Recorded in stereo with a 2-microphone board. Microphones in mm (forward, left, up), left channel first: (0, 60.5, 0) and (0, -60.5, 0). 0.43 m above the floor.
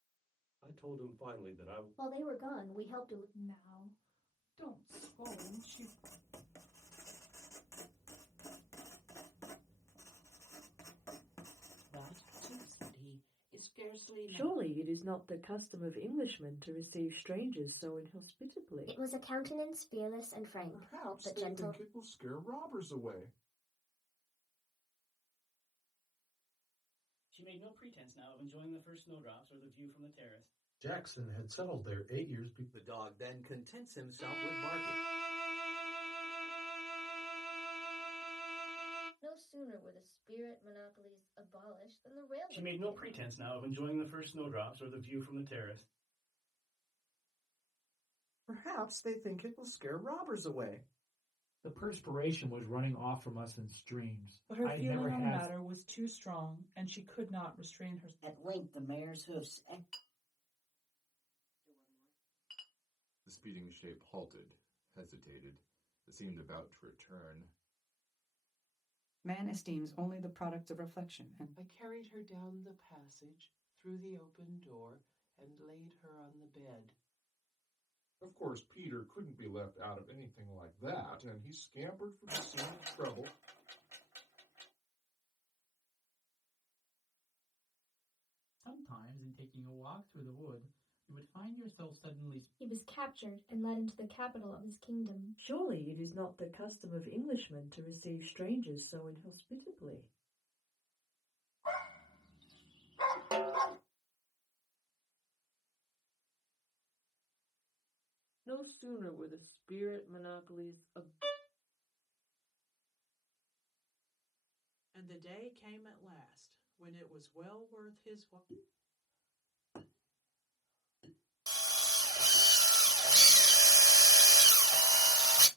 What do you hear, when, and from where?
0.6 s a man speaking: 10° left (ahead or behind), 1.4 m
2.0 s a woman speaking: 30° left (ahead or behind), 0.8 m
3.3 s a woman speaking: 55° left (ahead or behind), 1.6 m
4.9 s writing: 25° left (ahead or behind), 0.7 m
11.9 s a woman speaking: 45° left (ahead or behind), 1.3 m
14.3 s a woman speaking: 15° right (ahead or behind), 0.7 m
18.9 s a woman speaking: 30° left (ahead or behind), 1.0 m
20.7 s a man speaking: 20° left (ahead or behind), 1.8 m
27.3 s a man speaking: 50° left (ahead or behind), 1.6 m
30.8 s a man speaking: 30° left (ahead or behind), 2.0 m
32.7 s a man speaking: 20° right (ahead or behind), 0.8 m
34.2 s a violin: centre (ahead or behind), 0.5 m
39.2 s a woman speaking: 5° left (ahead or behind), 2.0 m
42.5 s a man speaking: 15° right (ahead or behind), 1.3 m
48.5 s a man speaking: 25° right (ahead or behind), 0.8 m
51.6 s a man speaking: 35° left (ahead or behind), 1.1 m
54.5 s a woman speaking: 15° right (ahead or behind), 1.8 m
58.2 s a man speaking: 35° left (ahead or behind), 1.5 m
59.9 s a clink: 5° left (ahead or behind), 0.8 m
63.3 s a man speaking: 25° right (ahead or behind), 1.1 m
69.2 s a man speaking: centre (ahead or behind), 0.8 m
71.6 s a woman speaking: 5° left (ahead or behind), 1.5 m
78.2 s a man speaking: 30° left (ahead or behind), 2.0 m
82.3 s a rattle: 20° right (ahead or behind), 1.0 m
88.6 s a man speaking: 40° left (ahead or behind), 1.9 m
92.6 s a woman speaking: 40° left (ahead or behind), 1.5 m
95.4 s a woman speaking: 20° left (ahead or behind), 1.4 m
101.7 s a dog barking: 40° left (ahead or behind), 0.9 m
103.3 s a snare drum: 35° right (ahead or behind), 0.7 m
108.5 s a woman speaking: 15° left (ahead or behind), 0.8 m
111.2 s a violin: 10° left (ahead or behind), 0.9 m
114.9 s a woman speaking: 5° right (ahead or behind), 1.1 m
118.5 s a pop: 25° left (ahead or behind), 1.5 m
121.5 s a drill: 30° right (ahead or behind), 0.6 m